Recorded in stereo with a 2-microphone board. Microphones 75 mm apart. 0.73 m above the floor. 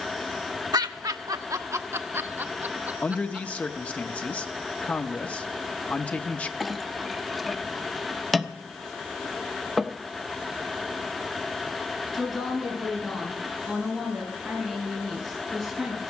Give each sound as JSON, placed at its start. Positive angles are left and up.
{"t": 0.7, "sound": "laughter", "side_deg": -65, "distance_m": 0.9}
{"t": 3.0, "sound": "a man speaking", "side_deg": 20, "distance_m": 0.9}
{"t": 6.6, "sound": "a clink", "side_deg": 0, "distance_m": 0.9}
{"t": 12.1, "sound": "a woman speaking", "side_deg": 0, "distance_m": 6.0}